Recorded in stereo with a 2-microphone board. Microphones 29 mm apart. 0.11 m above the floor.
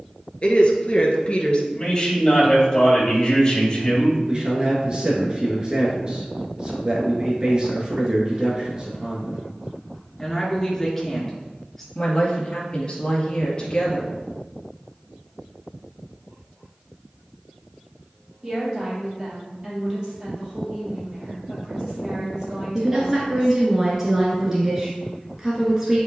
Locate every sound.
0.4 s a woman speaking: 40° left (ahead or behind), 1.5 m
1.7 s a man speaking: 25° left (ahead or behind), 3 m
4.3 s a man speaking: 30° right (ahead or behind), 1.6 m
10.2 s a woman speaking: 10° left (ahead or behind), 1.8 m
11.9 s a woman speaking: 35° left (ahead or behind), 2 m
18.4 s a woman speaking: 25° right (ahead or behind), 3 m
22.8 s a woman speaking: 15° right (ahead or behind), 1.5 m